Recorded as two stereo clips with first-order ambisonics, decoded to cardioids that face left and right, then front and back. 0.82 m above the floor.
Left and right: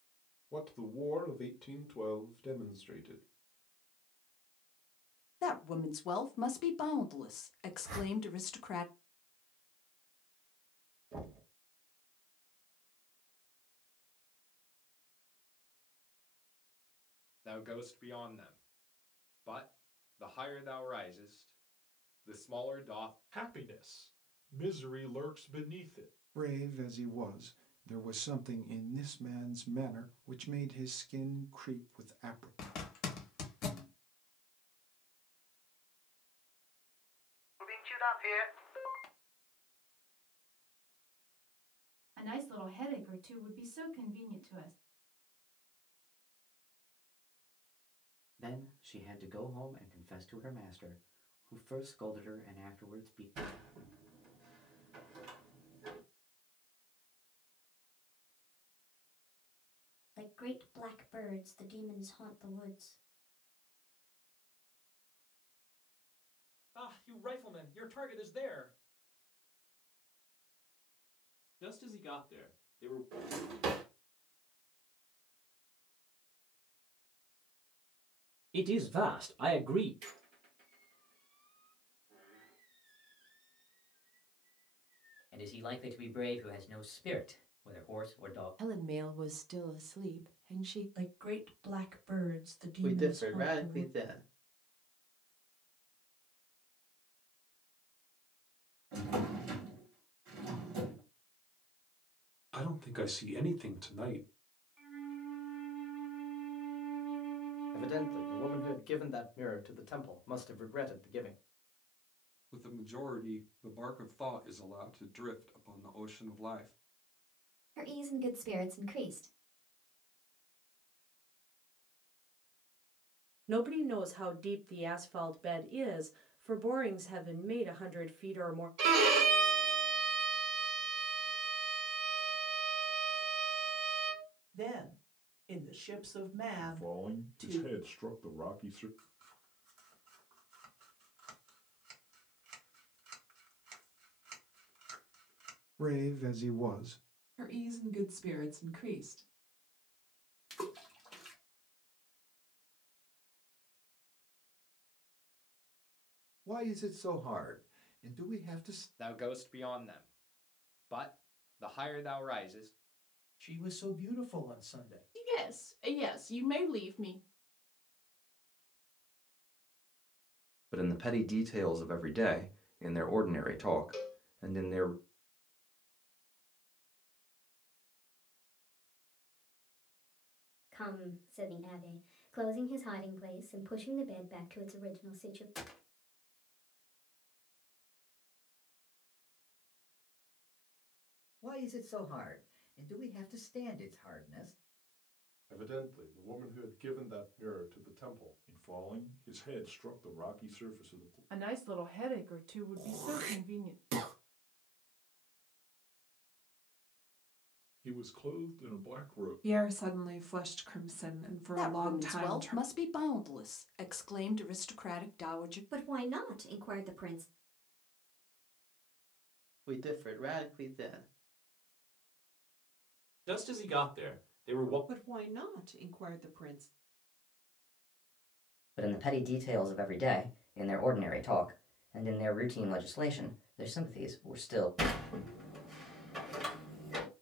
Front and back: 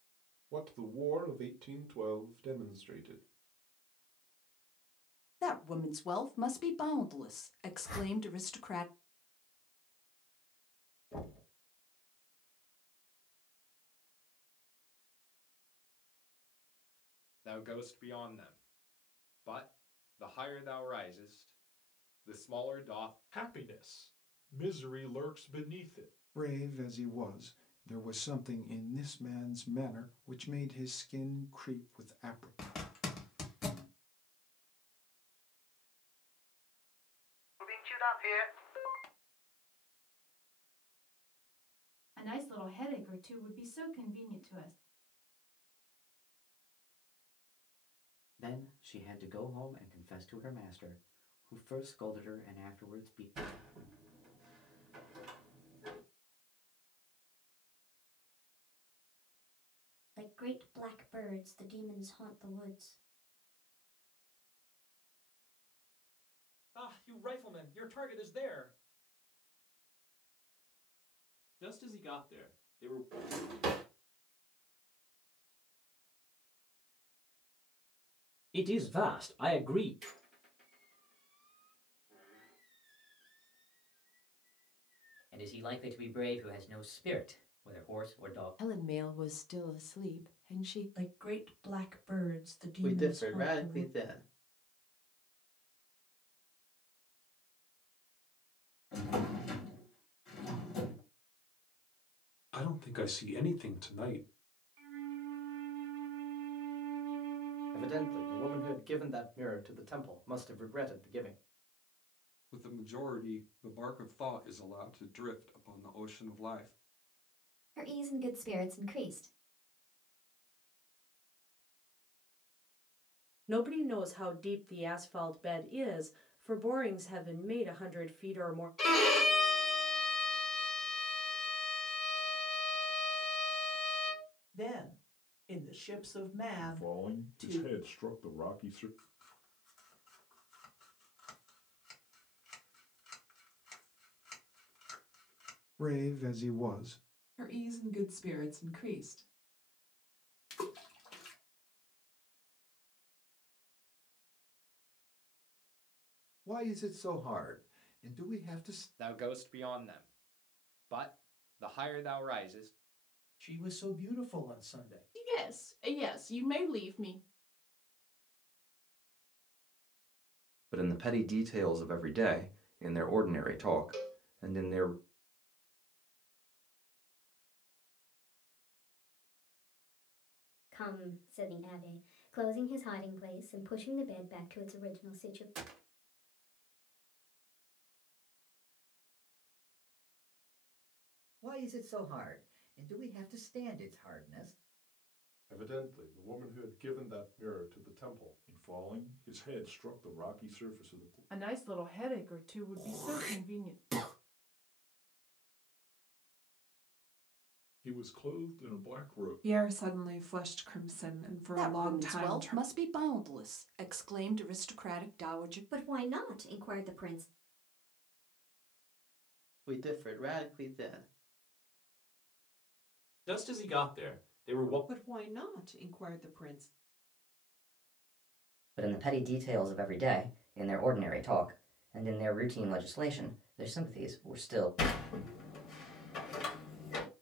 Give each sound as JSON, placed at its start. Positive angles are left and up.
{"t": 0.5, "sound": "a man speaking", "azimuth_deg": 160, "distance_m": 0.8}
{"t": 5.4, "sound": "a woman speaking", "azimuth_deg": 55, "distance_m": 0.6}
{"t": 7.8, "sound": "a whoosh", "azimuth_deg": -65, "distance_m": 1.5}
{"t": 11.1, "sound": "knocking", "azimuth_deg": -65, "distance_m": 0.8}
{"t": 17.4, "sound": "a man speaking", "azimuth_deg": 15, "distance_m": 0.7}
{"t": 23.3, "sound": "a man speaking", "azimuth_deg": -35, "distance_m": 0.9}
{"t": 26.4, "sound": "a man speaking", "azimuth_deg": -75, "distance_m": 0.6}
{"t": 32.6, "sound": "a zipper", "azimuth_deg": 60, "distance_m": 0.8}
{"t": 37.6, "sound": "a man speaking", "azimuth_deg": 30, "distance_m": 0.7}
{"t": 42.2, "sound": "a woman speaking", "azimuth_deg": -85, "distance_m": 1.5}
{"t": 48.4, "sound": "a man speaking", "azimuth_deg": -15, "distance_m": 0.7}
{"t": 53.4, "sound": "a sliding door", "azimuth_deg": -125, "distance_m": 1.4}
{"t": 60.2, "sound": "a woman speaking", "azimuth_deg": 100, "distance_m": 1.1}
{"t": 66.8, "sound": "a man speaking", "azimuth_deg": 35, "distance_m": 1.0}
{"t": 71.6, "sound": "a man speaking", "azimuth_deg": 45, "distance_m": 0.7}
{"t": 73.1, "sound": "a drawer", "azimuth_deg": -130, "distance_m": 1.1}
{"t": 78.5, "sound": "a man speaking", "azimuth_deg": -90, "distance_m": 0.6}
{"t": 80.0, "sound": "a squeak", "azimuth_deg": -110, "distance_m": 1.2}
{"t": 85.3, "sound": "a man speaking", "azimuth_deg": 45, "distance_m": 1.0}
{"t": 88.6, "sound": "a woman speaking", "azimuth_deg": -40, "distance_m": 0.5}
{"t": 91.0, "sound": "a woman speaking", "azimuth_deg": -90, "distance_m": 1.5}
{"t": 92.8, "sound": "a man speaking", "azimuth_deg": -70, "distance_m": 0.9}
{"t": 98.9, "sound": "a drawer", "azimuth_deg": -55, "distance_m": 1.1}
{"t": 102.5, "sound": "a man speaking", "azimuth_deg": -10, "distance_m": 1.2}
{"t": 104.8, "sound": "a flute", "azimuth_deg": -165, "distance_m": 0.6}
{"t": 107.7, "sound": "a man speaking", "azimuth_deg": 110, "distance_m": 0.9}
{"t": 112.5, "sound": "a man speaking", "azimuth_deg": 5, "distance_m": 0.7}
{"t": 117.8, "sound": "a woman speaking", "azimuth_deg": -110, "distance_m": 1.2}
{"t": 123.5, "sound": "a woman speaking", "azimuth_deg": -105, "distance_m": 0.7}
{"t": 128.8, "sound": "a violin", "azimuth_deg": -75, "distance_m": 1.2}
{"t": 134.5, "sound": "a woman speaking", "azimuth_deg": -75, "distance_m": 1.5}
{"t": 136.6, "sound": "a man speaking", "azimuth_deg": -15, "distance_m": 0.5}
{"t": 139.0, "sound": "scissors", "azimuth_deg": -65, "distance_m": 1.3}
{"t": 145.8, "sound": "a man speaking", "azimuth_deg": -75, "distance_m": 0.6}
{"t": 147.4, "sound": "a woman speaking", "azimuth_deg": -80, "distance_m": 1.2}
{"t": 150.5, "sound": "a splash", "azimuth_deg": -20, "distance_m": 0.9}
{"t": 156.5, "sound": "a man speaking", "azimuth_deg": -65, "distance_m": 0.7}
{"t": 159.0, "sound": "a man speaking", "azimuth_deg": 175, "distance_m": 0.5}
{"t": 163.4, "sound": "a man speaking", "azimuth_deg": 55, "distance_m": 1.1}
{"t": 165.2, "sound": "a woman speaking", "azimuth_deg": 50, "distance_m": 0.6}
{"t": 170.7, "sound": "a man speaking", "azimuth_deg": -160, "distance_m": 0.5}
{"t": 173.9, "sound": "a cowbell", "azimuth_deg": 165, "distance_m": 1.0}
{"t": 180.7, "sound": "a woman speaking", "azimuth_deg": 0, "distance_m": 0.9}
{"t": 185.6, "sound": "a gunshot", "azimuth_deg": 165, "distance_m": 0.7}
{"t": 191.4, "sound": "a man speaking", "azimuth_deg": 155, "distance_m": 0.8}
{"t": 195.5, "sound": "a man speaking", "azimuth_deg": -125, "distance_m": 1.4}
{"t": 198.5, "sound": "a man speaking", "azimuth_deg": -140, "distance_m": 0.9}
{"t": 201.3, "sound": "a woman speaking", "azimuth_deg": -95, "distance_m": 1.0}
{"t": 202.8, "sound": "throat clearing", "azimuth_deg": -105, "distance_m": 0.6}
{"t": 207.8, "sound": "a man speaking", "azimuth_deg": -40, "distance_m": 1.0}
{"t": 209.4, "sound": "a woman speaking", "azimuth_deg": -155, "distance_m": 0.6}
{"t": 211.6, "sound": "a woman speaking", "azimuth_deg": 145, "distance_m": 0.6}
{"t": 215.7, "sound": "a woman speaking", "azimuth_deg": -130, "distance_m": 0.7}
{"t": 219.7, "sound": "a man speaking", "azimuth_deg": -125, "distance_m": 0.7}
{"t": 223.3, "sound": "a man speaking", "azimuth_deg": -75, "distance_m": 1.3}
{"t": 224.9, "sound": "a woman speaking", "azimuth_deg": -90, "distance_m": 0.6}
{"t": 228.8, "sound": "a man speaking", "azimuth_deg": 130, "distance_m": 1.2}
{"t": 234.8, "sound": "a sliding door", "azimuth_deg": -20, "distance_m": 1.1}